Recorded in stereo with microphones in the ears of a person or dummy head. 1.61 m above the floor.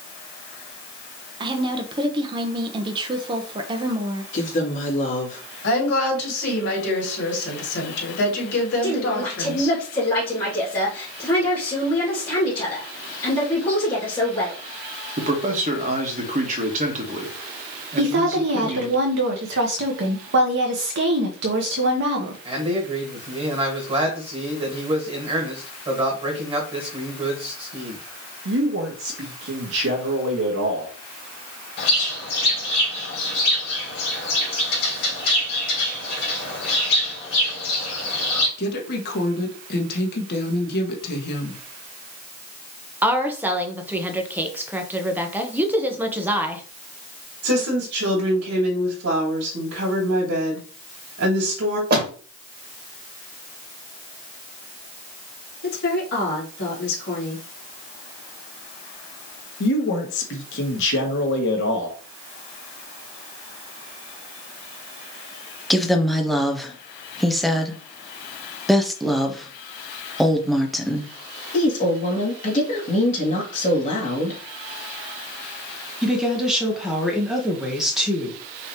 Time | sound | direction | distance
1.4 | a woman speaking | 30° right (ahead or behind) | 1.0 m
4.3 | a woman speaking | 45° left (ahead or behind) | 3 m
5.6 | a woman speaking | 65° left (ahead or behind) | 3 m
8.8 | a woman speaking | 25° left (ahead or behind) | 2.5 m
15.2 | a man speaking | 45° right (ahead or behind) | 1.5 m
18.0 | a woman speaking | 60° right (ahead or behind) | 1.1 m
22.4 | a man speaking | 25° right (ahead or behind) | 1.5 m
28.4 | a man speaking | 60° right (ahead or behind) | 1.5 m
31.8 | a bird | 60° left (ahead or behind) | 3 m
38.6 | a woman speaking | 60° left (ahead or behind) | 1.1 m
43.0 | a woman speaking | 10° right (ahead or behind) | 1.0 m
47.4 | a woman speaking | 80° right | 2 m
51.9 | a door slam | 60° right (ahead or behind) | 2.0 m
55.6 | a woman speaking | 65° left (ahead or behind) | 2.5 m
59.6 | a man speaking | 70° left (ahead or behind) | 1.2 m
65.7 | a woman speaking | centre (ahead or behind) | 0.7 m
71.5 | a woman speaking | 45° left (ahead or behind) | 2.5 m
76.0 | a woman speaking | centre (ahead or behind) | 1.1 m